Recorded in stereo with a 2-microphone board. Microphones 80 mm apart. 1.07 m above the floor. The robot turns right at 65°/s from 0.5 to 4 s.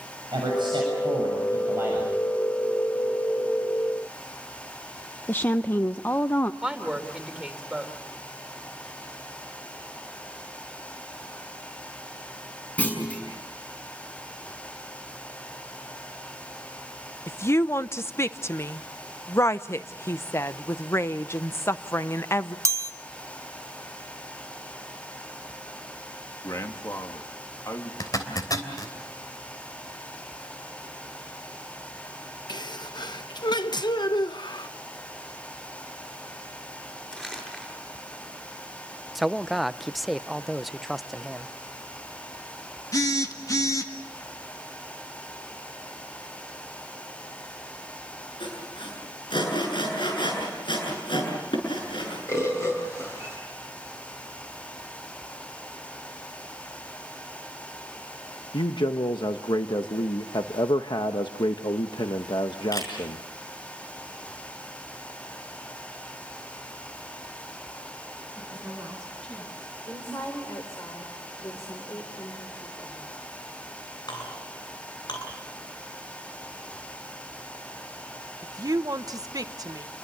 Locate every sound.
0.3 s a man speaking: 115° right, 7.5 m; by 2.1 s 10° right, 7.5 m
5.3 s a woman speaking: 25° left (ahead or behind), 0.6 m
6.6 s a woman speaking: 5° right (ahead or behind), 3.5 m
12.8 s a clunk: 20° left (ahead or behind), 7 m
17.3 s a woman speaking: 35° left (ahead or behind), 0.7 m
22.6 s a chime: 40° right (ahead or behind), 1.0 m
26.4 s a man speaking: 40° left (ahead or behind), 1.9 m
28.0 s a zipper: 50° left (ahead or behind), 3 m
32.5 s a sneeze: 65° left (ahead or behind), 0.6 m
37.1 s crumpling: 10° left (ahead or behind), 7 m
39.1 s a man speaking: centre (ahead or behind), 0.5 m
42.9 s a phone buzzing: 45° left (ahead or behind), 1.7 m
48.4 s sawing: 85° left, 8 m
52.3 s a bird: 35° left (ahead or behind), 7.5 m
58.5 s a man speaking: 70° left (ahead or behind), 1.1 m
62.7 s a camera shutter: 50° left (ahead or behind), 6 m
68.4 s a woman speaking: 10° left (ahead or behind), 9.5 m
69.9 s a woman speaking: 40° left (ahead or behind), 3.5 m
74.1 s a clink: 75° left (ahead or behind), 7.5 m
78.4 s a woman speaking: 50° right (ahead or behind), 1.0 m